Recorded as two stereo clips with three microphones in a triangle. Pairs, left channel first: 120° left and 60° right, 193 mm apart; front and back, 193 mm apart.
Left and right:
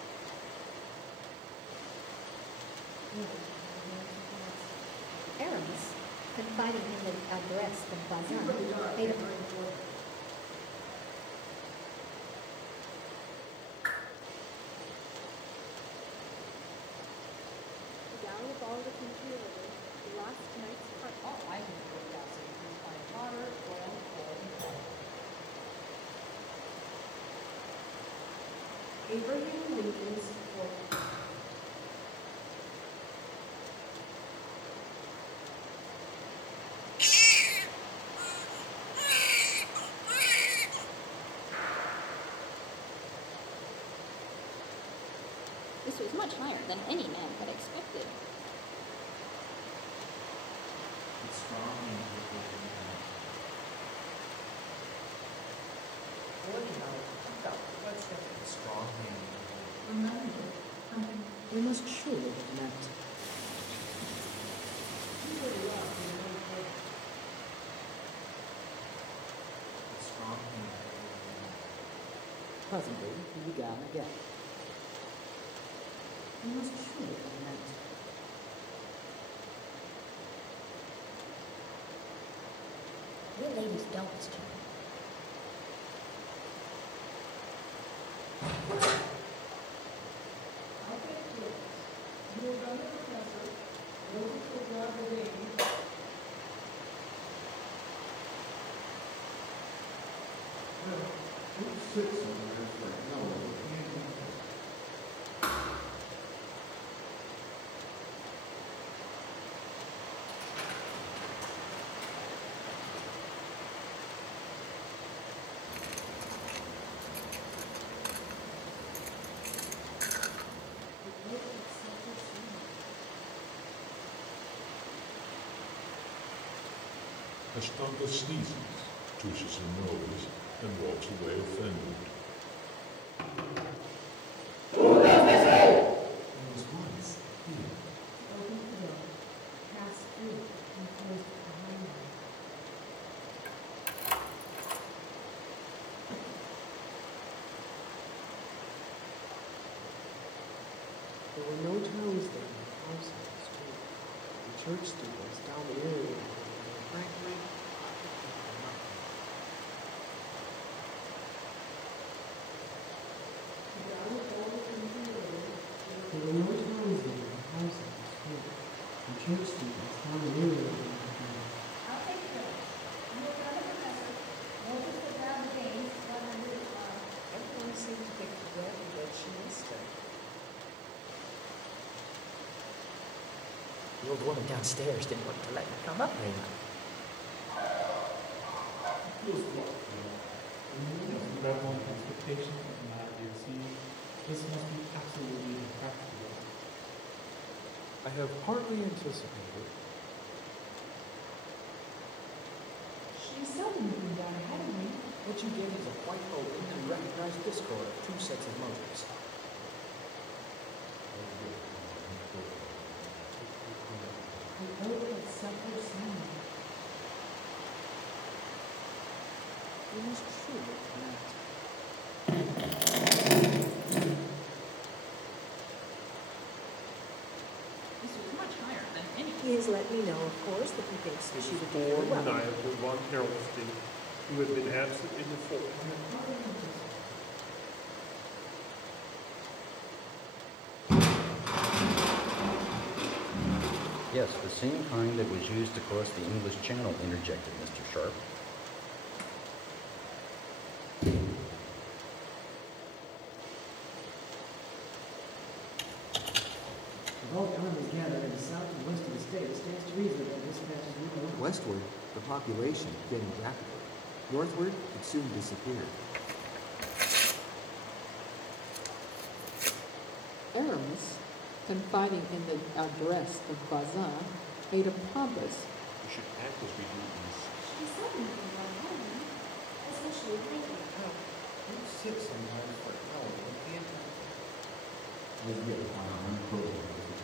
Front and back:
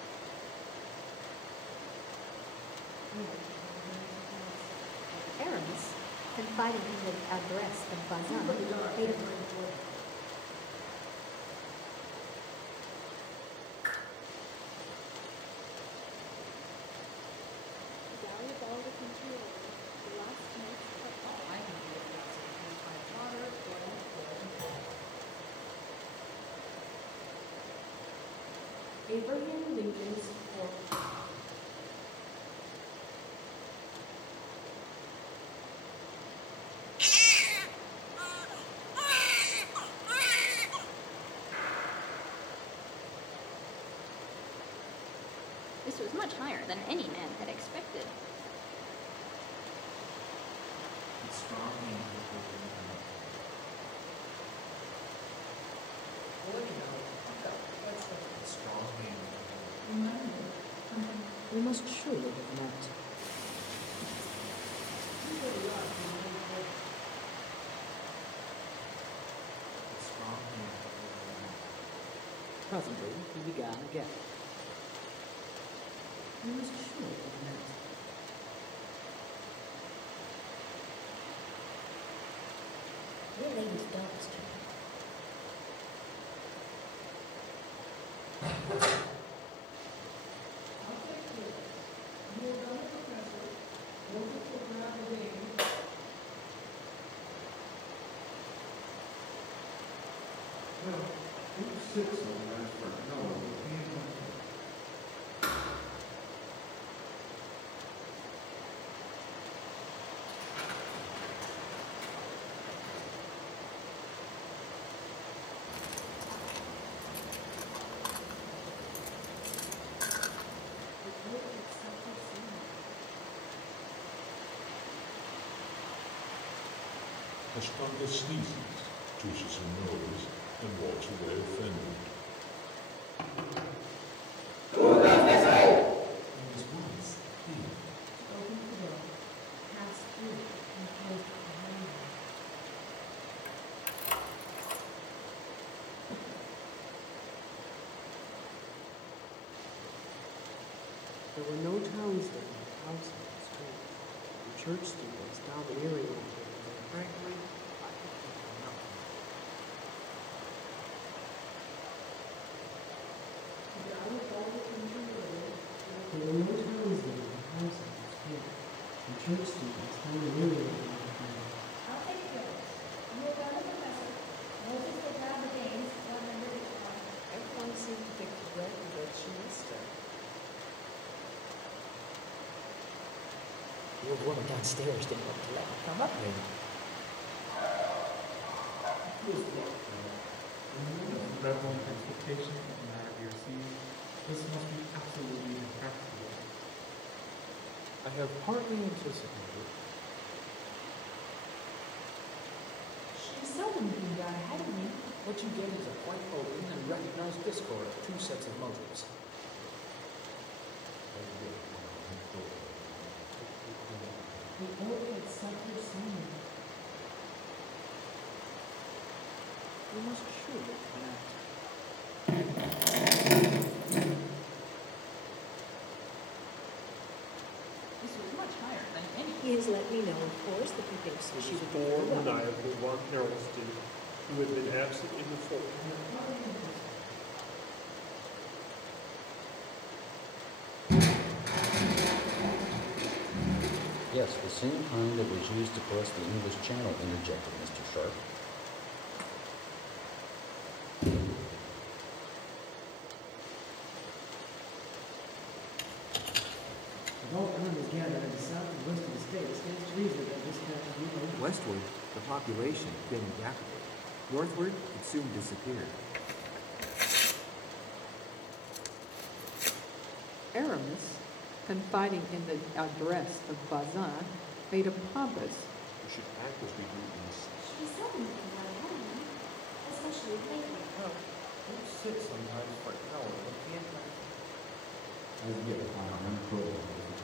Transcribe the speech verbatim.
Aramis, confiding in the address of Bazin, made a galley of all the country over, the last night's part. Oh, I can do it, yeah. So you can find water, oil, oil, and oil. Abraham Lincoln's Fort. This was much higher than any man had expected. It's strong. What's the strong name? Remember, we must surely have met. Strong name. Presently, he began again. We must surely have met. Your ladies don't, Mister Ashtanga sneezes, twishes her nose, and walks away offended. Who does this say? There was once here. She opened the door, passed through, and closed it behind her. There were no towns then, houses, schools, and church steeples domineering over. Frankly, I think nothing. Down at all the country road, there were no towns there, houses, schools, and church steeples domineering over. I'll take the notes. You will grab the professor. Moses will grab the Danes, one hundred each arm. Everyone seemed to take for granted that she missed her. The old woman downstairs didn't want to let me come up here. Revel in expectation of the matter we receive, this must be absolutely impracticable. I have partly anticipated. She seldom came down ahead of me. What you get is a quite open and recognized discord of two sets of motives. We both had suffered somewhere. We must surely connect. This was much higher than any. He has let me know, of course, that he thinks that she would do well. Maniacal von Harrelston, who had been absent in the fort. Yes, the same kind that was used to cross the English Channel, interjected Mister Sharp. Westward, the population gained rapidly. Northward, it soon disappeared. Aramis, confiding in the address of Bazin, made a pompous. You should act as we do east. She seldom came out ahead of me, especially lately. No, you sit sometimes for an hour and can't. As yet, I am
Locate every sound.
3.1 s a woman speaking: 110° right, 7 m
5.4 s a woman speaking: 70° right, 1.4 m
8.2 s a man speaking: 65° right, 4.5 m
13.8 s a whoosh: 50° right, 4.5 m
18.1 s a woman speaking: 15° left, 0.9 m
21.2 s a woman speaking: 155° right, 3 m
24.6 s a clunk: 105° right, 4 m
29.1 s a woman speaking: 65° right, 4.5 m
30.9 s a thud: 115° left, 1.2 m
37.0 s a baby crying: 100° left, 0.6 m
41.5 s a gunshot: 35° right, 3 m
45.9 s a woman speaking: 100° left, 0.8 m
51.2 s a man speaking: 90° right, 4.5 m
56.4 s a woman speaking: 25° right, 2.5 m
58.4 s a man speaking: straight behind, 2 m
59.8 s a woman speaking: 55° right, 5.5 m
61.5 s a woman speaking: 45° right, 0.9 m
63.2 s boiling: 85° right, 6 m
65.1 s a man speaking: 25° right, 4 m
69.9 s a man speaking: 125° right, 3 m
72.7 s a man speaking: 100° right, 0.8 m
76.4 s a woman speaking: 165° right, 2.5 m
83.3 s a woman speaking: straight ahead, 1.4 m
88.4 s a dog barking: 110° right, 7 m
90.8 s a woman speaking: 60° right, 4.5 m
95.6 s breaking glass: 95° right, 4 m
100.8 s a man speaking: 90° right, 6.5 m
105.4 s a thud: 160° right, 2.5 m
110.3 s crumpling: 85° right, 6.5 m
115.7 s cutlery clinking: 65° right, 0.8 m
121.0 s a woman speaking: 80° right, 3.5 m
127.5 s a man speaking: 40° right, 1.7 m
133.2 s knocking: 60° right, 2.5 m
134.7 s a shout: 30° right, 5 m
136.3 s a woman speaking: 45° right, 3 m
138.2 s a woman speaking: 20° right, 3.5 m
143.4 s keys jangling: 35° right, 1.3 m
146.1 s a snare drum: 60° right, 6.5 m
151.4 s a woman speaking: 110° right, 1.1 m
156.9 s a man speaking: 140° left, 0.8 m
163.7 s a woman speaking: 30° right, 6.5 m
166.1 s a woman speaking: 20° right, 2.5 m
171.8 s a woman speaking: 50° right, 2.5 m
177.3 s a woman speaking: 75° right, 1.6 m
184.0 s a man speaking: 145° right, 1.0 m
187.5 s a bird: 80° right, 5.5 m
189.0 s a man speaking: 25° right, 5 m
191.1 s a man speaking: 20° right, 3.5 m
198.0 s a man speaking: 160° left, 0.9 m
203.1 s a woman speaking: 90° right, 1.3 m
205.2 s a man speaking: 120° right, 1.8 m
211.1 s a man speaking: 120° right, 1.6 m
214.6 s a woman speaking: 120° right, 3 m
219.9 s a woman speaking: 65° right, 0.7 m
222.3 s dripping: 155° right, 2 m
228.0 s a woman speaking: 70° right, 2.5 m
229.4 s a woman speaking: 10° left, 1.0 m
231.3 s a man speaking: 170° right, 1.2 m
235.7 s a man speaking: 35° right, 7 m
240.9 s crushing: 145° right, 1.1 m
244.1 s a man speaking: 40° left, 0.9 m
249.2 s chopping: 100° right, 2.5 m
251.0 s a thud: 50° right, 3.5 m
255.8 s typing on a keyboard: 15° right, 1.2 m
257.2 s a man speaking: 125° right, 3.5 m
261.4 s a man speaking: 130° left, 0.8 m
266.1 s tearing paper: 25° right, 0.7 m
270.5 s a woman speaking: 105° left, 0.8 m
276.0 s a man speaking: 55° right, 1.0 m
277.6 s a woman speaking: 40° right, 1.7 m
280.9 s a man speaking: 135° left, 1.8 m
285.4 s a man speaking: 120° right, 3.5 m